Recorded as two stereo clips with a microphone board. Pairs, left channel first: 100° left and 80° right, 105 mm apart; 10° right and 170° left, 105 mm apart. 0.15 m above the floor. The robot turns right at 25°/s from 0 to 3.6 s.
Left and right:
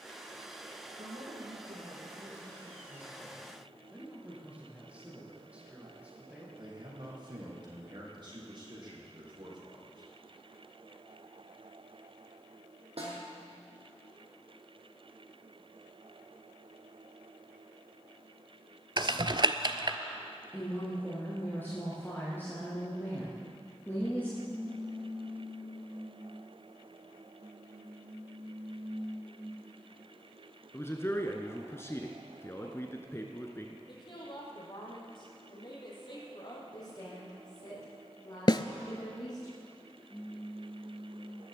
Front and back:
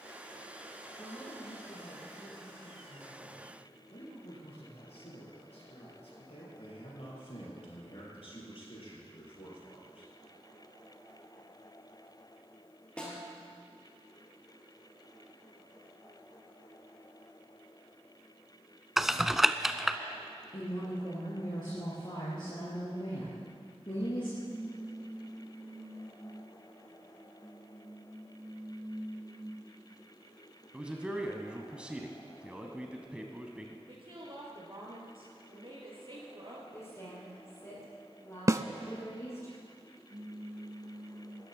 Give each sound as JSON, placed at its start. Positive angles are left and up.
{"t": 1.0, "sound": "a man speaking", "azimuth_deg": -65, "distance_m": 5.0}
{"t": 6.6, "sound": "a man speaking", "azimuth_deg": -40, "distance_m": 5.0}
{"t": 13.0, "sound": "a snare drum", "azimuth_deg": -90, "distance_m": 3.5}
{"t": 19.0, "sound": "typing on a keyboard", "azimuth_deg": -105, "distance_m": 0.6}
{"t": 20.5, "sound": "a woman speaking", "azimuth_deg": 30, "distance_m": 4.0}
{"t": 24.4, "sound": "a pop", "azimuth_deg": -130, "distance_m": 3.5}
{"t": 30.7, "sound": "a man speaking", "azimuth_deg": 105, "distance_m": 1.1}
{"t": 33.9, "sound": "a woman speaking", "azimuth_deg": 140, "distance_m": 4.0}
{"t": 36.7, "sound": "a woman speaking", "azimuth_deg": 50, "distance_m": 4.5}
{"t": 38.5, "sound": "a snare drum", "azimuth_deg": 120, "distance_m": 0.5}
{"t": 40.1, "sound": "a pop", "azimuth_deg": 175, "distance_m": 2.5}